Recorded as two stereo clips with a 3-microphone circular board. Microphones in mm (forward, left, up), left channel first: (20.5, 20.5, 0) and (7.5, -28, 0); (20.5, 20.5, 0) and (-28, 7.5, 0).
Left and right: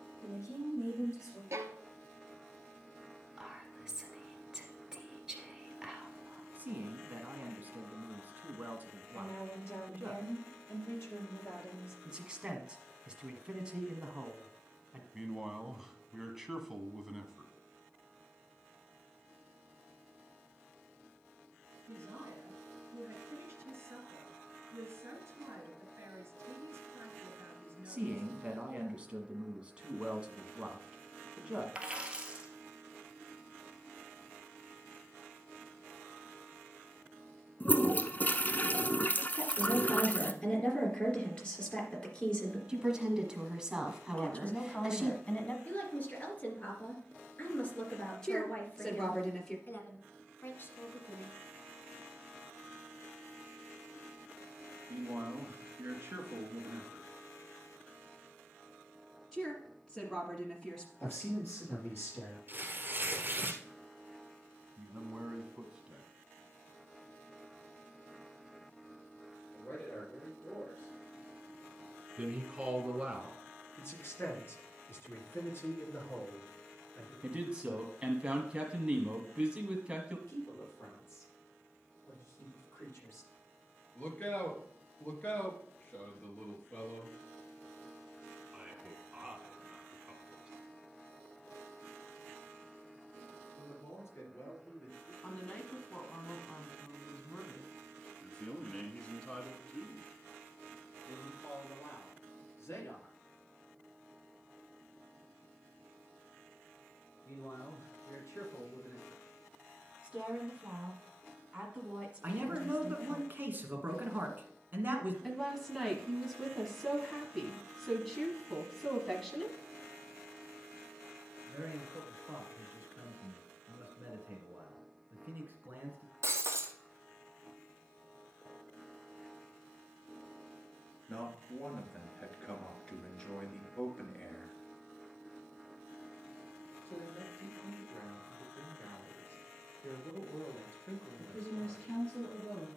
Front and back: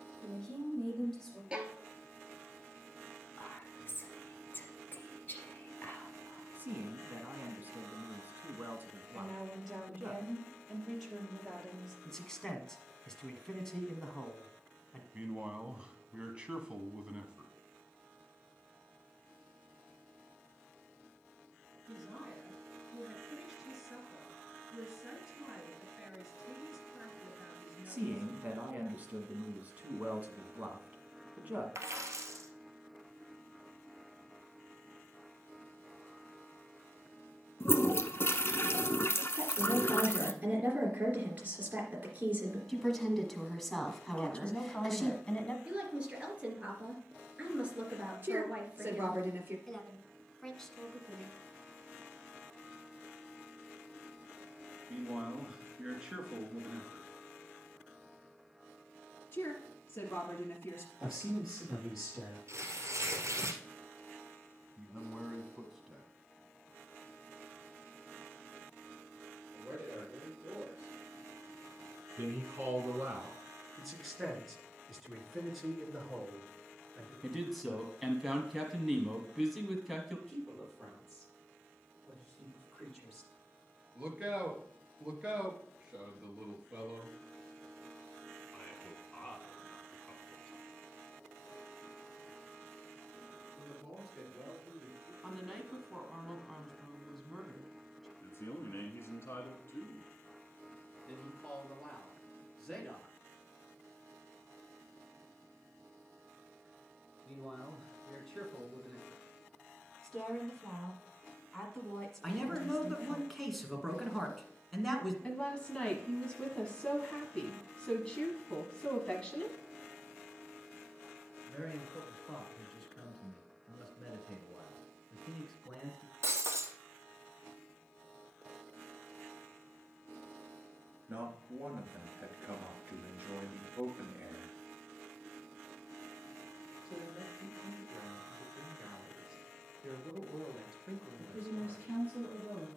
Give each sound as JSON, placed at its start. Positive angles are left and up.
{"t": 0.2, "sound": "a woman speaking", "azimuth_deg": 105, "distance_m": 5.5}
{"t": 1.5, "sound": "a violin", "azimuth_deg": -95, "distance_m": 0.9}
{"t": 3.4, "sound": "whispering", "azimuth_deg": -30, "distance_m": 2.5}
{"t": 6.5, "sound": "a man speaking", "azimuth_deg": -140, "distance_m": 1.4}
{"t": 9.1, "sound": "a woman speaking", "azimuth_deg": 110, "distance_m": 4.0}
{"t": 12.1, "sound": "a man speaking", "azimuth_deg": -55, "distance_m": 1.4}
{"t": 15.1, "sound": "a man speaking", "azimuth_deg": 180, "distance_m": 1.1}
{"t": 21.9, "sound": "a man speaking", "azimuth_deg": -85, "distance_m": 2.5}
{"t": 27.9, "sound": "a man speaking", "azimuth_deg": -155, "distance_m": 1.7}
{"t": 31.8, "sound": "a dropped coin", "azimuth_deg": -175, "distance_m": 1.3}
{"t": 37.6, "sound": "a toilet flushing", "azimuth_deg": 30, "distance_m": 0.7}
{"t": 39.3, "sound": "a woman speaking", "azimuth_deg": 140, "distance_m": 3.0}
{"t": 42.7, "sound": "a woman speaking", "azimuth_deg": -65, "distance_m": 1.4}
{"t": 44.2, "sound": "a woman speaking", "azimuth_deg": 55, "distance_m": 1.3}
{"t": 45.6, "sound": "a woman speaking", "azimuth_deg": 130, "distance_m": 2.5}
{"t": 48.2, "sound": "a woman speaking", "azimuth_deg": 145, "distance_m": 2.5}
{"t": 49.7, "sound": "a woman speaking", "azimuth_deg": 95, "distance_m": 1.4}
{"t": 54.9, "sound": "a man speaking", "azimuth_deg": -95, "distance_m": 2.0}
{"t": 59.3, "sound": "a woman speaking", "azimuth_deg": -15, "distance_m": 1.7}
{"t": 61.0, "sound": "a man speaking", "azimuth_deg": 115, "distance_m": 4.5}
{"t": 62.5, "sound": "tearing paper", "azimuth_deg": -155, "distance_m": 1.5}
{"t": 64.8, "sound": "a man speaking", "azimuth_deg": -95, "distance_m": 1.0}
{"t": 69.5, "sound": "a man speaking", "azimuth_deg": 130, "distance_m": 4.5}
{"t": 72.2, "sound": "a man speaking", "azimuth_deg": -170, "distance_m": 2.0}
{"t": 73.8, "sound": "a man speaking", "azimuth_deg": 110, "distance_m": 3.0}
{"t": 77.2, "sound": "a man speaking", "azimuth_deg": -80, "distance_m": 1.7}
{"t": 80.3, "sound": "a woman speaking", "azimuth_deg": 110, "distance_m": 5.5}
{"t": 84.0, "sound": "a man speaking", "azimuth_deg": 125, "distance_m": 3.0}
{"t": 88.5, "sound": "a man speaking", "azimuth_deg": -40, "distance_m": 1.8}
{"t": 93.6, "sound": "a man speaking", "azimuth_deg": 105, "distance_m": 4.0}
{"t": 95.2, "sound": "a woman speaking", "azimuth_deg": 105, "distance_m": 1.2}
{"t": 98.2, "sound": "a man speaking", "azimuth_deg": 5, "distance_m": 1.6}
{"t": 101.1, "sound": "a man speaking", "azimuth_deg": 105, "distance_m": 3.0}
{"t": 107.2, "sound": "a man speaking", "azimuth_deg": 100, "distance_m": 5.5}
{"t": 110.0, "sound": "a woman speaking", "azimuth_deg": -60, "distance_m": 1.5}
{"t": 112.2, "sound": "a man speaking", "azimuth_deg": -75, "distance_m": 1.7}
{"t": 115.2, "sound": "a woman speaking", "azimuth_deg": -10, "distance_m": 1.2}
{"t": 121.5, "sound": "a man speaking", "azimuth_deg": -70, "distance_m": 2.5}
{"t": 126.2, "sound": "breaking glass", "azimuth_deg": -135, "distance_m": 1.4}
{"t": 131.1, "sound": "a man speaking", "azimuth_deg": 145, "distance_m": 2.5}
{"t": 136.8, "sound": "a man speaking", "azimuth_deg": 120, "distance_m": 2.5}
{"t": 141.2, "sound": "a woman speaking", "azimuth_deg": 140, "distance_m": 4.0}